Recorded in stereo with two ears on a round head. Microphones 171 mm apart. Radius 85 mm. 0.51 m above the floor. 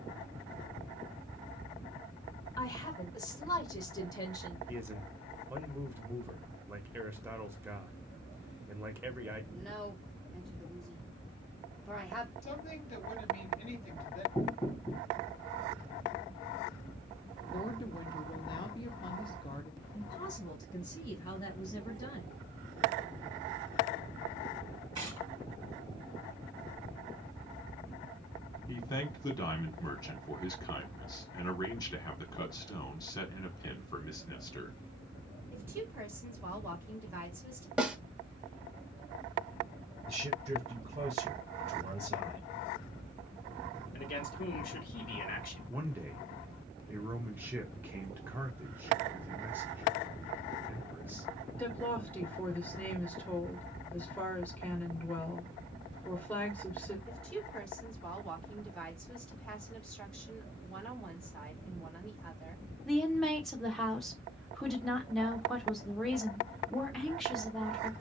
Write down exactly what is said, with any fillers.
I haven't the slightest intention. He is an unmoved mover, like Aristotle's God. And like every I... No, answered the Woozy. For I have something that wouldn't mean anything to them. Lord de Winter will now be upon his guard. Impossible to conceive how that was ever done. He thanked the diamond merchant for his kindness and arranged to have the cut stone set in a pin for Miss Nestor. If two persons while walking divide so as to... The ship drifted closer to one side. And against whom should he be in action? One day, a Roman ship came to Carthage with a messenger from the Empress. Step lofty, for this name is told, as far as cannon dwell, or flags of city. If two persons while walking divide so as to pass an obstruction, one on one side and one on the other, the inmates of the house, who did not know what was the reason, were anxious about her.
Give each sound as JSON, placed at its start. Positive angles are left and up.
{"t": 2.6, "sound": "a woman speaking", "side_deg": 20, "distance_m": 1.4}
{"t": 4.7, "sound": "a man speaking", "side_deg": -15, "distance_m": 0.9}
{"t": 9.5, "sound": "a woman speaking", "side_deg": 0, "distance_m": 0.8}
{"t": 12.4, "sound": "a woman speaking", "side_deg": 40, "distance_m": 1.8}
{"t": 14.3, "sound": "knocking", "side_deg": 20, "distance_m": 3.0}
{"t": 17.4, "sound": "a woman speaking", "side_deg": 25, "distance_m": 0.7}
{"t": 19.9, "sound": "a woman speaking", "side_deg": 25, "distance_m": 2.5}
{"t": 24.9, "sound": "tearing paper", "side_deg": -25, "distance_m": 2.5}
{"t": 28.7, "sound": "a man speaking", "side_deg": 20, "distance_m": 1.1}
{"t": 35.5, "sound": "a woman speaking", "side_deg": -15, "distance_m": 2.5}
{"t": 37.8, "sound": "a snare drum", "side_deg": -5, "distance_m": 0.6}
{"t": 40.1, "sound": "a man speaking", "side_deg": -35, "distance_m": 2.0}
{"t": 43.9, "sound": "a man speaking", "side_deg": 50, "distance_m": 1.3}
{"t": 45.7, "sound": "a man speaking", "side_deg": -10, "distance_m": 0.8}
{"t": 51.6, "sound": "a woman speaking", "side_deg": 10, "distance_m": 1.1}
{"t": 57.1, "sound": "a woman speaking", "side_deg": 5, "distance_m": 1.8}
{"t": 62.9, "sound": "a woman speaking", "side_deg": 0, "distance_m": 1.0}